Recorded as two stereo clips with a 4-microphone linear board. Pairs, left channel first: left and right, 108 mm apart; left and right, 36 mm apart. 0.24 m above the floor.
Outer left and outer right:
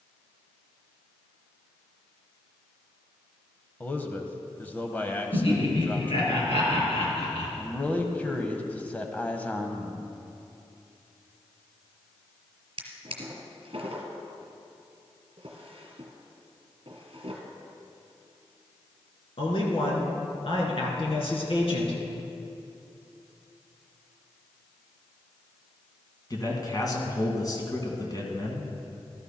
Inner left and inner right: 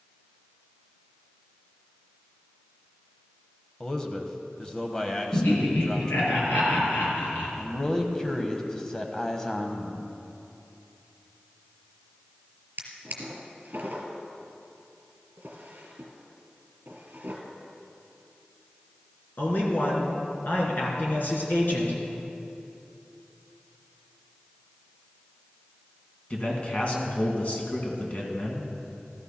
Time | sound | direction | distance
3.8 | a man speaking | 15° left (ahead or behind) | 1.0 m
5.3 | laughter | 70° left (ahead or behind) | 4.5 m
7.6 | a man speaking | 15° left (ahead or behind) | 1.1 m
12.8 | a drawer | 60° right (ahead or behind) | 1.8 m
19.4 | a man speaking | 60° left (ahead or behind) | 3 m
26.3 | a man speaking | 35° left (ahead or behind) | 2 m